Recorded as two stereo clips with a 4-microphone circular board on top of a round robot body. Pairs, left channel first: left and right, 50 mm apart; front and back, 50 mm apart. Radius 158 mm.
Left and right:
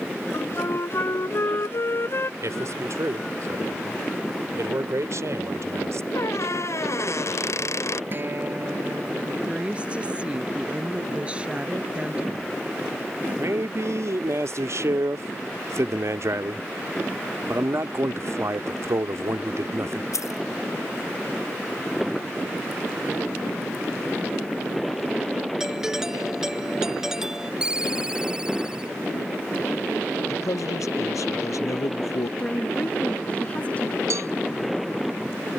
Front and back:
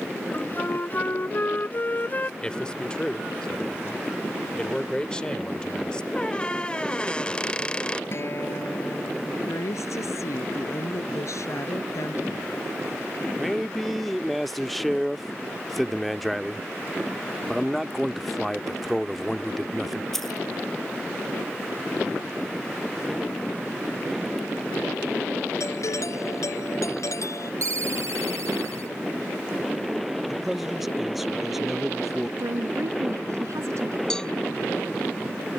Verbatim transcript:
If this be true, it were great shame, won't you ask? Nice to see the end of this shadow campaign. Maybe, Master Sheriff, said the man dryly, but I'm not going to fly at the throat of one who did nothing. The President's answer was never before.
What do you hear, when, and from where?
0.3 s a flute: 55° left
2.4 s a man speaking: 75° right
6.2 s a squeak: 70° left
8.1 s a guitar: 40° right
9.5 s a woman speaking: 20° right
13.4 s a man speaking: 90° right
20.1 s keys jangling: 80° left
25.6 s a doorbell: 10° right
27.6 s a ringtone: 165° right
30.3 s a man speaking: 90° left
32.4 s a woman speaking: 155° left
34.1 s a cowbell: 80° right